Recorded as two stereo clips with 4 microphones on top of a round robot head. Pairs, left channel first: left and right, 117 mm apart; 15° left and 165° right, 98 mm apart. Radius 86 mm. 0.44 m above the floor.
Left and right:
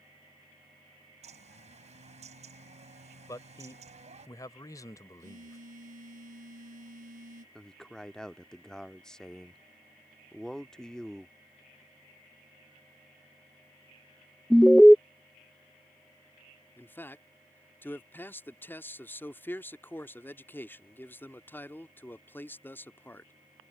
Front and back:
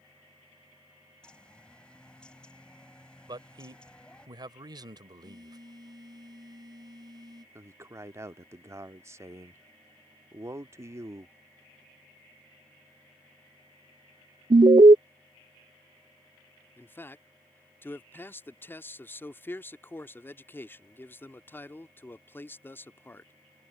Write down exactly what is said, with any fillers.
But he, we have reason to believe. And he cried out at the guards, saying, "Woe to you! In fact, to have passed the tests of so fierce a course of education gives them a title to a place thus apart.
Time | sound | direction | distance
1.2 | a bird | 70° right | ?
3.3 | a man speaking | 150° left | ?
5.2 | a phone buzzing | 110° right | ?
7.5 | a man speaking | 170° left | ?
14.5 | an alarm | 170° left | ?
16.8 | a man speaking | 40° left | ?